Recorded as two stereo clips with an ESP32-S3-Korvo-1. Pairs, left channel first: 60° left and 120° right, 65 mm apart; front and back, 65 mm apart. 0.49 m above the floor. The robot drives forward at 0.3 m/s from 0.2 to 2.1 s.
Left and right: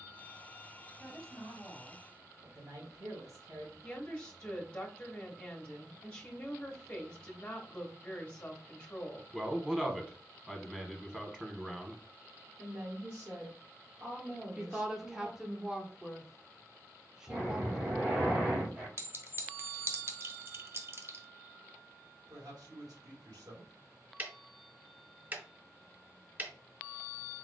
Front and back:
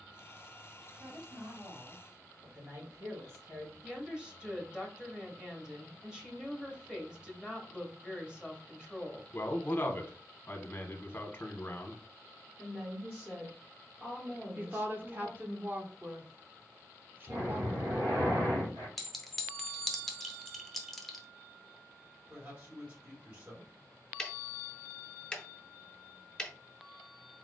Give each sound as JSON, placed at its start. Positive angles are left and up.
{"t": 1.0, "sound": "a woman speaking", "azimuth_deg": 150, "distance_m": 2.0}
{"t": 2.4, "sound": "a man speaking", "azimuth_deg": -140, "distance_m": 2.5}
{"t": 3.8, "sound": "a woman speaking", "azimuth_deg": 115, "distance_m": 0.8}
{"t": 9.3, "sound": "a man speaking", "azimuth_deg": -45, "distance_m": 1.1}
{"t": 12.6, "sound": "a woman speaking", "azimuth_deg": -120, "distance_m": 1.5}
{"t": 14.6, "sound": "a woman speaking", "azimuth_deg": 165, "distance_m": 0.7}
{"t": 17.3, "sound": "breathing", "azimuth_deg": 165, "distance_m": 2.5}
{"t": 19.0, "sound": "a clink", "azimuth_deg": -85, "distance_m": 0.7}
{"t": 22.3, "sound": "a man speaking", "azimuth_deg": -125, "distance_m": 3.0}
{"t": 24.2, "sound": "ticking", "azimuth_deg": -75, "distance_m": 0.6}